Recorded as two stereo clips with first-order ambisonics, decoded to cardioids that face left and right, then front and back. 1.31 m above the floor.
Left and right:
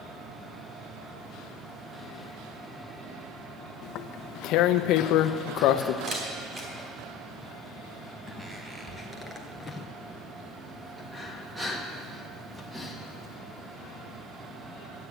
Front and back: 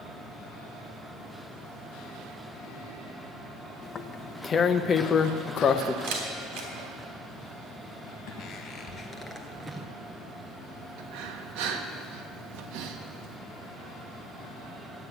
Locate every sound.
3.8 s tearing paper: 65° left, 0.6 m
6.0 s a camera shutter: 155° right, 3.5 m
8.3 s footsteps: 15° right, 1.7 m; by 9.9 s 160° left, 1.3 m
11.0 s breathing: 175° right, 1.4 m